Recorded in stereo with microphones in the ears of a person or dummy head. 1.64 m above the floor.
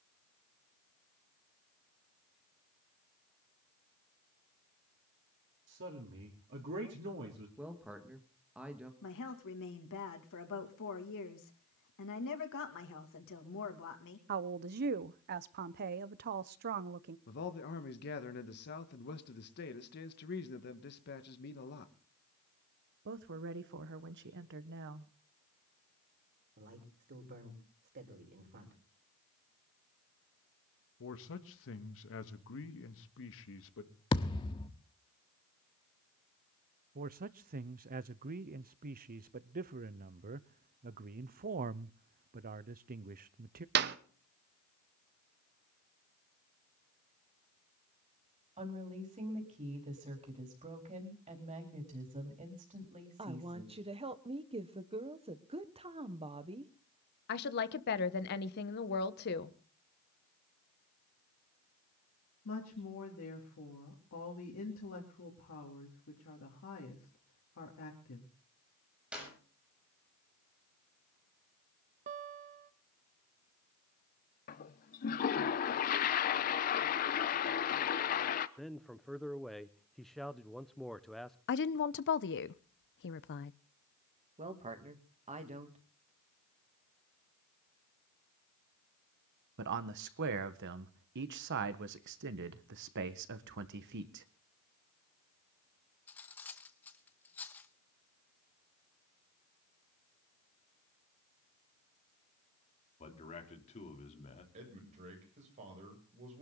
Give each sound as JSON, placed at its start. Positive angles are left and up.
{"t": 5.7, "sound": "a man speaking", "side_deg": -55, "distance_m": 3.5}
{"t": 7.6, "sound": "a woman speaking", "side_deg": -10, "distance_m": 1.5}
{"t": 9.0, "sound": "a woman speaking", "side_deg": 70, "distance_m": 2.5}
{"t": 14.3, "sound": "a woman speaking", "side_deg": -50, "distance_m": 0.8}
{"t": 17.3, "sound": "a man speaking", "side_deg": 55, "distance_m": 1.6}
{"t": 23.1, "sound": "a woman speaking", "side_deg": -60, "distance_m": 1.2}
{"t": 26.6, "sound": "a man speaking", "side_deg": -55, "distance_m": 5.0}
{"t": 31.0, "sound": "a man speaking", "side_deg": 70, "distance_m": 1.9}
{"t": 34.1, "sound": "a thud", "side_deg": 25, "distance_m": 1.2}
{"t": 37.0, "sound": "a man speaking", "side_deg": -40, "distance_m": 0.8}
{"t": 43.8, "sound": "a clap", "side_deg": -55, "distance_m": 1.0}
{"t": 48.6, "sound": "a woman speaking", "side_deg": -30, "distance_m": 4.0}
{"t": 53.2, "sound": "a woman speaking", "side_deg": -25, "distance_m": 1.3}
{"t": 57.3, "sound": "a woman speaking", "side_deg": 55, "distance_m": 1.4}
{"t": 62.5, "sound": "a woman speaking", "side_deg": 75, "distance_m": 3.0}
{"t": 69.1, "sound": "a clap", "side_deg": -5, "distance_m": 7.5}
{"t": 72.1, "sound": "a guitar", "side_deg": -40, "distance_m": 1.1}
{"t": 74.5, "sound": "a toilet flushing", "side_deg": 45, "distance_m": 0.8}
{"t": 78.6, "sound": "a man speaking", "side_deg": 0, "distance_m": 0.9}
{"t": 81.5, "sound": "a woman speaking", "side_deg": 60, "distance_m": 0.8}
{"t": 84.4, "sound": "a woman speaking", "side_deg": -30, "distance_m": 2.5}
{"t": 89.6, "sound": "a man speaking", "side_deg": -60, "distance_m": 1.4}
{"t": 96.1, "sound": "cutlery clinking", "side_deg": 10, "distance_m": 0.9}
{"t": 103.0, "sound": "a man speaking", "side_deg": 35, "distance_m": 3.5}
{"t": 104.5, "sound": "a man speaking", "side_deg": -40, "distance_m": 7.5}